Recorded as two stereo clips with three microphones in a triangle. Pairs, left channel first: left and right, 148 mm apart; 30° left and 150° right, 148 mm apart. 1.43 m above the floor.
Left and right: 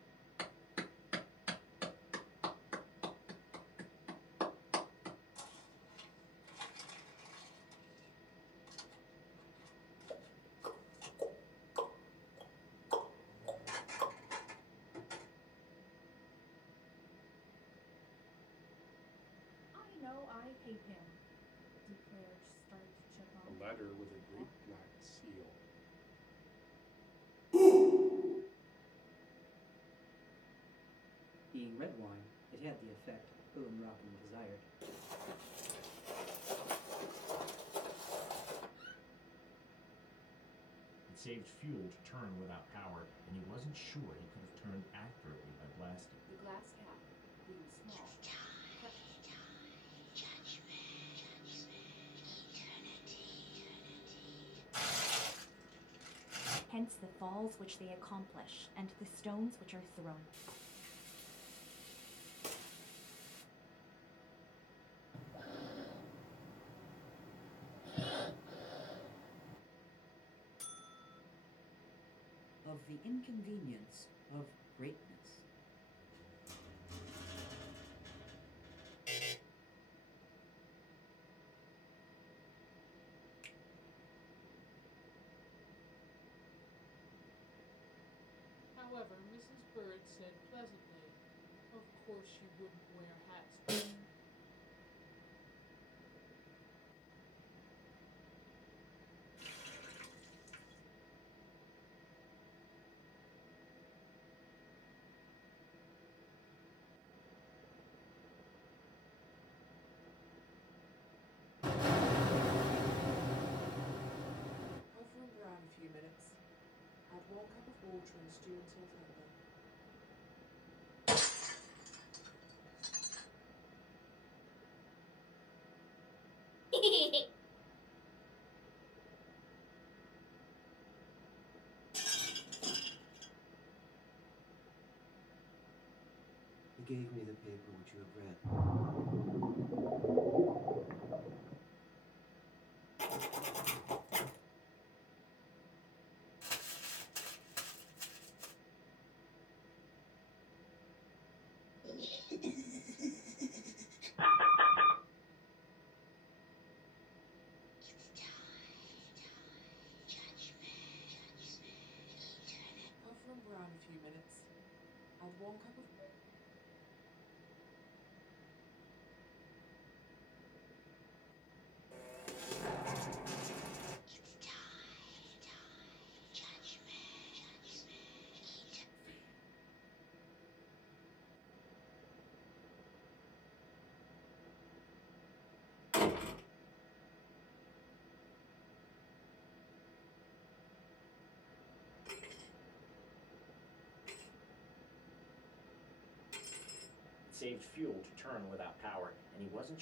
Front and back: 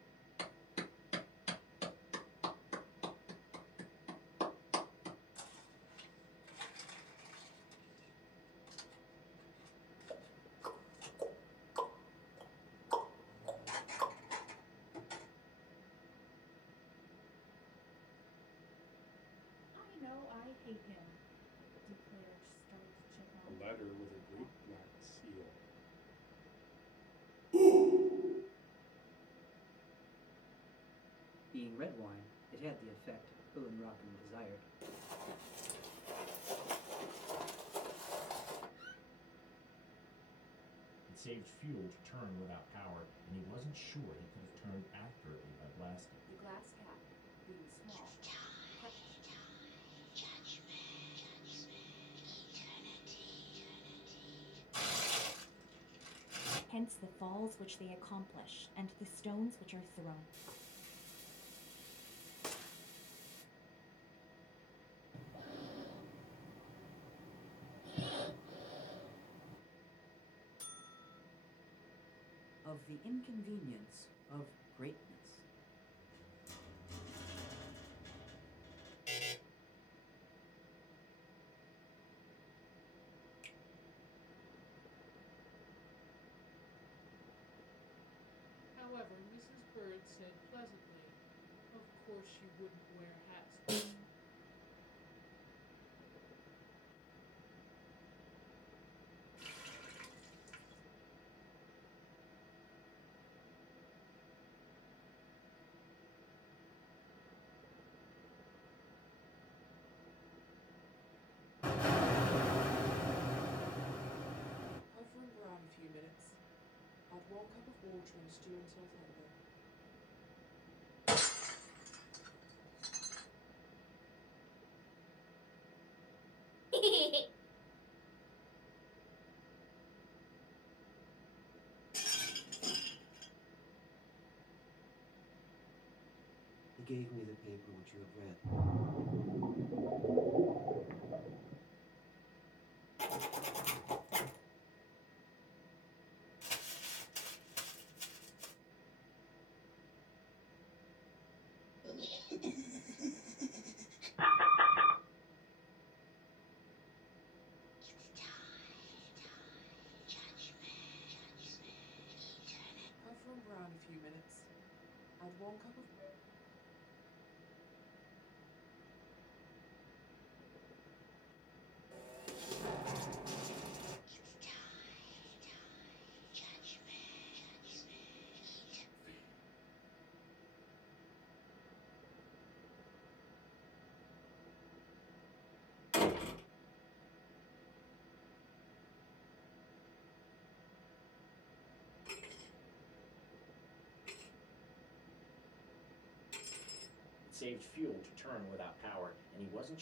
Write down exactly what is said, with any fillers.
I hate him, declared Striped Chipmunk. A letter with a great black seal. Being red wine, it had the effect Hickenlooper desired. It saved fuel to turn without power, and he wasn't sure he could have turned accurately by blasting. The glass cap, being small, hence the falls which they accomplish, and the stones which are thrown. Of the inconvenience of greatness. However, Missus Bird said pleasantly, of course she wouldn't wear hats. Overrun a few minutes. Add one cup of water and stew until tender. He gave me the paper which you have read. Brown a few minutes. Add one cup of bread. It's time, time, judgment, judgment. Saved fuel to turn without power, and he wasn't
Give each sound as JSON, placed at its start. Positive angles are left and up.
{"t": 0.4, "sound": "a clap", "azimuth_deg": -15, "distance_m": 1.5}
{"t": 5.3, "sound": "knocking", "azimuth_deg": -25, "distance_m": 2.0}
{"t": 10.1, "sound": "ticking", "azimuth_deg": 115, "distance_m": 1.0}
{"t": 13.2, "sound": "dishes clattering", "azimuth_deg": -25, "distance_m": 1.6}
{"t": 19.7, "sound": "a woman speaking", "azimuth_deg": -165, "distance_m": 0.7}
{"t": 23.5, "sound": "a man speaking", "azimuth_deg": 0, "distance_m": 0.8}
{"t": 27.5, "sound": "a shout", "azimuth_deg": 180, "distance_m": 0.5}
{"t": 31.5, "sound": "a man speaking", "azimuth_deg": -50, "distance_m": 1.8}
{"t": 34.8, "sound": "running footsteps", "azimuth_deg": -105, "distance_m": 1.5}
{"t": 38.8, "sound": "a squeak", "azimuth_deg": 145, "distance_m": 0.9}
{"t": 41.1, "sound": "a man speaking", "azimuth_deg": -10, "distance_m": 2.5}
{"t": 46.3, "sound": "a woman speaking", "azimuth_deg": -45, "distance_m": 1.5}
{"t": 47.9, "sound": "whispering", "azimuth_deg": 90, "distance_m": 0.8}
{"t": 54.7, "sound": "tearing paper", "azimuth_deg": -5, "distance_m": 1.9}
{"t": 56.7, "sound": "a woman speaking", "azimuth_deg": -10, "distance_m": 0.5}
{"t": 60.3, "sound": "frying", "azimuth_deg": 170, "distance_m": 0.9}
{"t": 62.4, "sound": "a gunshot", "azimuth_deg": -55, "distance_m": 0.6}
{"t": 65.1, "sound": "breathing", "azimuth_deg": 170, "distance_m": 1.2}
{"t": 70.6, "sound": "a buzzer", "azimuth_deg": 0, "distance_m": 1.5}
{"t": 72.6, "sound": "a woman speaking", "azimuth_deg": 105, "distance_m": 0.8}
{"t": 75.9, "sound": "a rattle", "azimuth_deg": -30, "distance_m": 0.7}
{"t": 79.1, "sound": "a buzzer", "azimuth_deg": 65, "distance_m": 0.7}
{"t": 83.4, "sound": "a finger snap", "azimuth_deg": 175, "distance_m": 0.9}
{"t": 88.8, "sound": "a woman speaking", "azimuth_deg": 35, "distance_m": 0.9}
{"t": 93.7, "sound": "a snare drum", "azimuth_deg": 5, "distance_m": 1.5}
{"t": 99.4, "sound": "a running tap", "azimuth_deg": 125, "distance_m": 1.3}
{"t": 111.6, "sound": "an explosion", "azimuth_deg": -45, "distance_m": 1.6}
{"t": 114.9, "sound": "a woman speaking", "azimuth_deg": -20, "distance_m": 1.4}
{"t": 121.1, "sound": "breaking glass", "azimuth_deg": -45, "distance_m": 1.7}
{"t": 126.7, "sound": "a giggle", "azimuth_deg": 135, "distance_m": 0.7}
{"t": 131.9, "sound": "a rattle", "azimuth_deg": 40, "distance_m": 0.8}
{"t": 136.8, "sound": "a man speaking", "azimuth_deg": -15, "distance_m": 1.3}
{"t": 138.4, "sound": "a splash", "azimuth_deg": -160, "distance_m": 0.5}
{"t": 143.0, "sound": "a zipper", "azimuth_deg": 65, "distance_m": 0.7}
{"t": 146.4, "sound": "crumpling", "azimuth_deg": 25, "distance_m": 1.2}
{"t": 151.8, "sound": "laughter", "azimuth_deg": 125, "distance_m": 1.3}
{"t": 154.2, "sound": "an alarm", "azimuth_deg": -95, "distance_m": 1.0}
{"t": 157.8, "sound": "whispering", "azimuth_deg": 110, "distance_m": 1.6}
{"t": 163.0, "sound": "a woman speaking", "azimuth_deg": -35, "distance_m": 0.8}
{"t": 166.0, "sound": "a flute", "azimuth_deg": 100, "distance_m": 0.9}
{"t": 171.9, "sound": "an explosion", "azimuth_deg": 160, "distance_m": 0.9}
{"t": 174.1, "sound": "whispering", "azimuth_deg": 0, "distance_m": 0.7}
{"t": 178.9, "sound": "whispering", "azimuth_deg": -40, "distance_m": 1.1}
{"t": 185.9, "sound": "a door slam", "azimuth_deg": -15, "distance_m": 1.8}
{"t": 192.1, "sound": "cutlery clinking", "azimuth_deg": -25, "distance_m": 1.7}
{"t": 197.2, "sound": "a man speaking", "azimuth_deg": -15, "distance_m": 1.6}